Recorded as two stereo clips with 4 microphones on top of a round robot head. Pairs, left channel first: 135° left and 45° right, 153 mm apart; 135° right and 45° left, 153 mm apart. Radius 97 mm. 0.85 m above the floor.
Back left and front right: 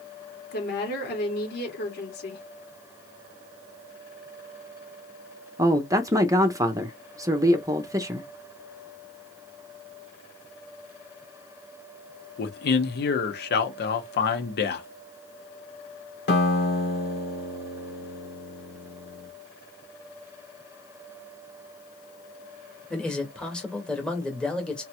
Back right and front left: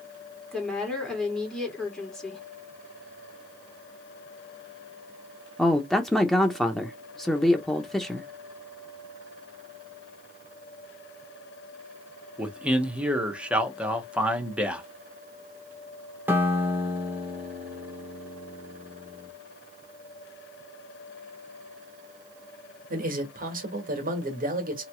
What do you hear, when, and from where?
0.5 s a woman speaking: 140° left, 2.5 m
5.6 s a man speaking: 50° right, 0.8 m
12.4 s a man speaking: 130° left, 1.1 m
16.3 s a guitar: 125° left, 1.6 m
22.9 s a man speaking: 50° left, 1.6 m